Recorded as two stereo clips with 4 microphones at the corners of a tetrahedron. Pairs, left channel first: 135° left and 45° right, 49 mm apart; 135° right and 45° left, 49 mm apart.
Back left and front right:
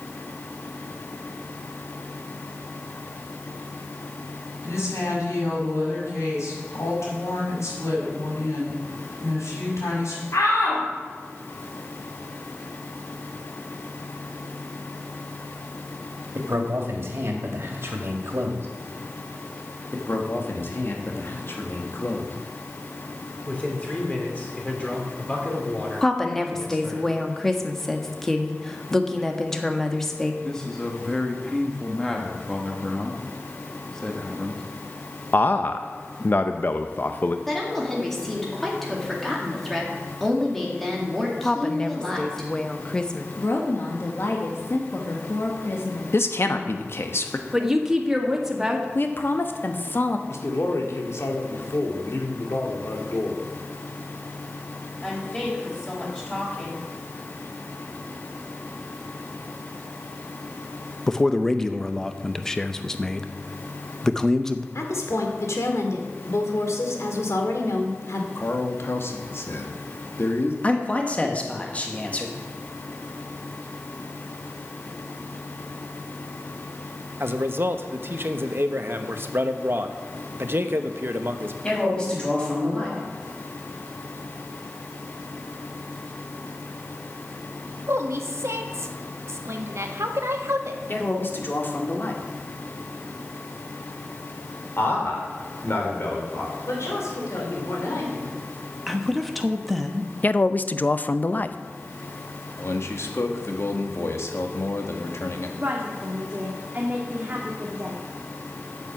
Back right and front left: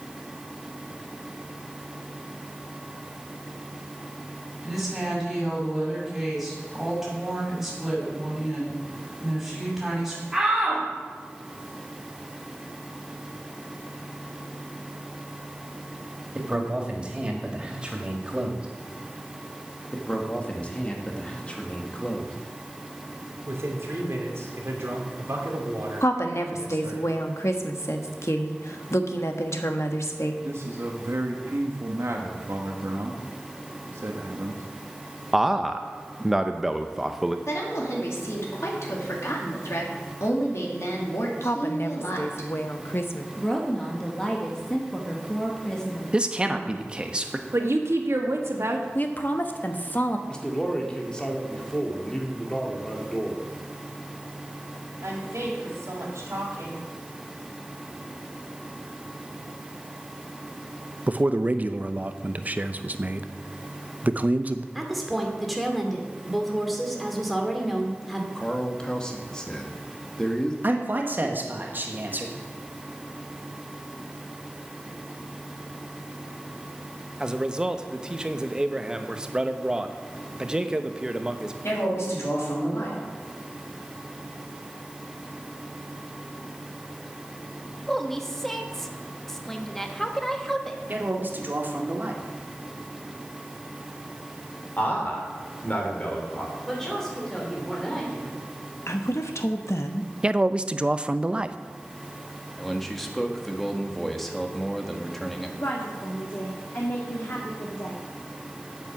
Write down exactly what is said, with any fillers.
In his hand he held a leather case, all torn and split at one end, and a few tiny ah! It broke off in his hand, but the hatch remained closed. It broke off in his hand, but the hatch remained closed. Within three minutes, it had drunk a bucket of water. Papa never stays away on Christmas, says Kitty, looking up into her mother's face. This is a very painful matter, Father Brown, said Adams. Ah, nodded Bellew thoughtfully. That Uncle Henry seemed quite to have forgotten the threat, only made Nan more keenly Papa never alive. Stays away on Christmas. Rosamond delighted sent for her poor prisoner. This cannot be the case. For but you keep your wits about. We have promised them solemn. Mister Lorry came silently forward, leaving the daughter by the door. I'm faint with so much talking. Before the regular allotment of shares was made, the claims of... At this point, the trail ended. Both horses, as was already known, had... Carl Towson said, there is... I'm quite satisfied, she answered. As a result, the teachings of Abraham were spread abroad, but Jacob appeared among his... And always to draw from the Bible. Holy saints! Exclaimed Ned. How can I help it? And always to draw from the Bible. Ah, nodded Bellew. But Joss can tell you more than I can. I would have told them. Yet always to draw from the life. When she spoke, the golden voice held more than returning it. Rise up from the dead and make me happy for the day.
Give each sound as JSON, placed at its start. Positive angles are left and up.
{"t": 4.6, "sound": "a woman speaking", "azimuth_deg": 130, "distance_m": 6.5}
{"t": 10.3, "sound": "a shout", "azimuth_deg": 125, "distance_m": 5.5}
{"t": 16.4, "sound": "a man speaking", "azimuth_deg": -20, "distance_m": 2.5}
{"t": 19.9, "sound": "a man speaking", "azimuth_deg": 160, "distance_m": 1.6}
{"t": 23.5, "sound": "a man speaking", "azimuth_deg": 70, "distance_m": 3.0}
{"t": 26.0, "sound": "a woman speaking", "azimuth_deg": -145, "distance_m": 1.3}
{"t": 30.4, "sound": "a man speaking", "azimuth_deg": 60, "distance_m": 1.3}
{"t": 35.3, "sound": "a man speaking", "azimuth_deg": 125, "distance_m": 0.5}
{"t": 37.5, "sound": "a woman speaking", "azimuth_deg": -140, "distance_m": 2.0}
{"t": 41.4, "sound": "a woman speaking", "azimuth_deg": -160, "distance_m": 1.0}
{"t": 43.4, "sound": "a woman speaking", "azimuth_deg": 150, "distance_m": 1.6}
{"t": 46.1, "sound": "a man speaking", "azimuth_deg": 115, "distance_m": 1.0}
{"t": 47.5, "sound": "a woman speaking", "azimuth_deg": 35, "distance_m": 1.7}
{"t": 49.0, "sound": "a woman speaking", "azimuth_deg": 175, "distance_m": 1.0}
{"t": 50.3, "sound": "a man speaking", "azimuth_deg": 150, "distance_m": 1.9}
{"t": 55.0, "sound": "a woman speaking", "azimuth_deg": 65, "distance_m": 4.0}
{"t": 61.1, "sound": "a man speaking", "azimuth_deg": 65, "distance_m": 0.7}
{"t": 64.8, "sound": "a woman speaking", "azimuth_deg": 135, "distance_m": 2.0}
{"t": 68.3, "sound": "a man speaking", "azimuth_deg": 150, "distance_m": 1.6}
{"t": 70.6, "sound": "a man speaking", "azimuth_deg": 80, "distance_m": 1.5}
{"t": 77.2, "sound": "a man speaking", "azimuth_deg": -25, "distance_m": 0.9}
{"t": 81.6, "sound": "a man speaking", "azimuth_deg": -155, "distance_m": 6.0}
{"t": 87.9, "sound": "a woman speaking", "azimuth_deg": -50, "distance_m": 1.4}
{"t": 90.9, "sound": "a man speaking", "azimuth_deg": 95, "distance_m": 1.9}
{"t": 94.8, "sound": "a man speaking", "azimuth_deg": 170, "distance_m": 3.5}
{"t": 96.7, "sound": "a woman speaking", "azimuth_deg": 145, "distance_m": 3.0}
{"t": 98.9, "sound": "a woman speaking", "azimuth_deg": -135, "distance_m": 0.9}
{"t": 100.2, "sound": "a man speaking", "azimuth_deg": 105, "distance_m": 0.5}
{"t": 102.6, "sound": "a man speaking", "azimuth_deg": 140, "distance_m": 1.4}
{"t": 105.6, "sound": "a woman speaking", "azimuth_deg": -100, "distance_m": 1.7}